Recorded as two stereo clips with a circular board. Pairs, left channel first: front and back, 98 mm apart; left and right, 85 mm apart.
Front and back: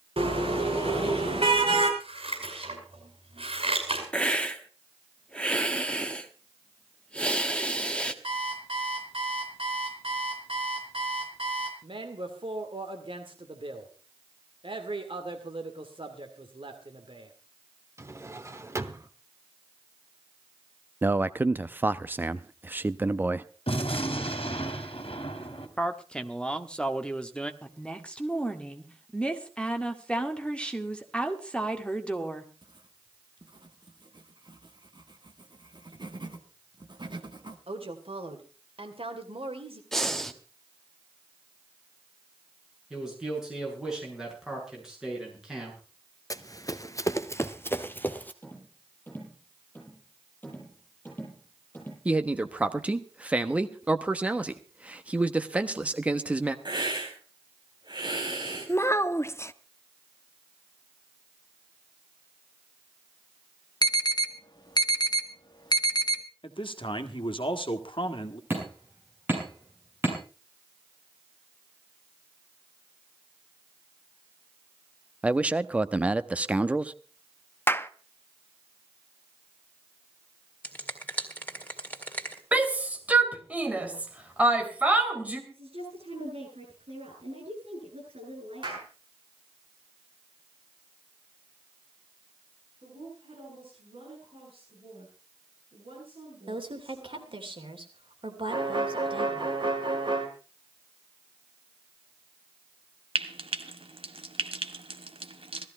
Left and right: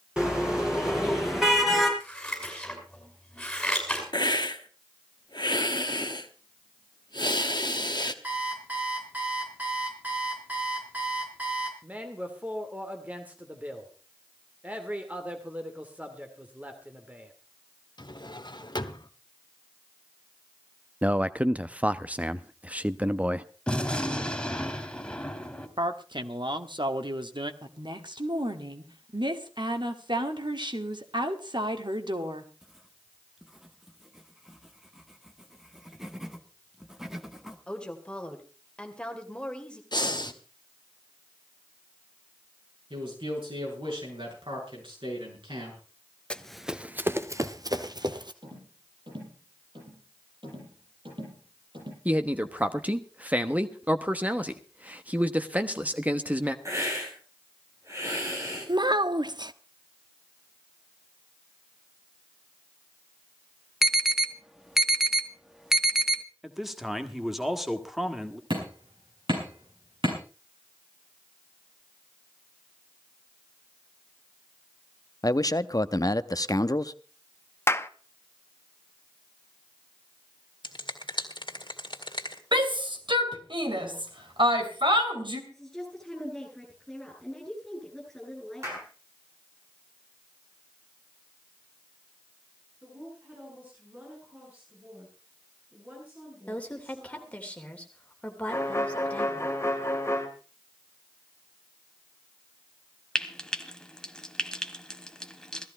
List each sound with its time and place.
0.2 s a car horn: 170° right, 5.5 m; by 1.9 s straight behind, 4 m
2.0 s scissors: 175° left, 6 m
4.1 s a hiss: 75° left, 1.1 m
8.2 s an alarm clock: 160° right, 4 m
11.8 s a man speaking: 160° right, 2 m
18.0 s a drawer: 120° left, 1.0 m
21.0 s a man speaking: 140° right, 0.5 m
23.7 s a gunshot: 10° left, 1.9 m
25.8 s a man speaking: 80° right, 1.1 m
27.6 s a woman speaking: 80° right, 1.8 m
32.6 s writing: 175° right, 1.5 m
37.7 s a woman speaking: 170° left, 2.5 m
39.9 s breathing: 85° left, 1.1 m
42.9 s a man speaking: 95° right, 7.5 m
46.3 s running footsteps: 20° left, 0.8 m; by 48.3 s 70° right, 1.4 m
48.4 s a rattle: 75° right, 10 m
52.0 s a man speaking: 125° right, 1.0 m
56.6 s a hiss: 140° right, 5.5 m
58.7 s a child speaking: 60° right, 0.6 m
63.8 s an alarm: 5° right, 1.2 m
66.4 s a man speaking: 5° right, 1.7 m
68.5 s hammering: 110° right, 7 m
75.2 s a man speaking: 105° left, 0.6 m
77.7 s a clap: 50° left, 0.7 m
80.6 s a finger snap: 70° left, 2 m
82.5 s a shout: 105° right, 3 m
85.5 s a woman speaking: 175° left, 9.5 m
88.6 s a clap: 145° right, 7.5 m
92.8 s a woman speaking: 160° right, 8 m
96.5 s a woman speaking: 165° left, 3 m
98.5 s a violin: 150° left, 3 m
103.2 s frying: 170° left, 1.1 m